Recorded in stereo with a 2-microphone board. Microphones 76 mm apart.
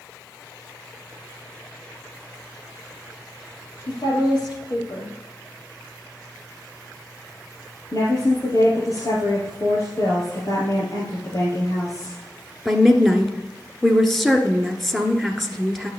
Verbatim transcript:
The Federalist paper. Never since the day of the discovery of forged bills had that man entered the banking house. By midnight, we were certain that some accident had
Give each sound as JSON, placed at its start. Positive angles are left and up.
{"t": 3.9, "sound": "a woman speaking", "side_deg": 60, "distance_m": 4.0}
{"t": 7.9, "sound": "a woman speaking", "side_deg": 45, "distance_m": 2.5}
{"t": 12.7, "sound": "a woman speaking", "side_deg": 0, "distance_m": 1.4}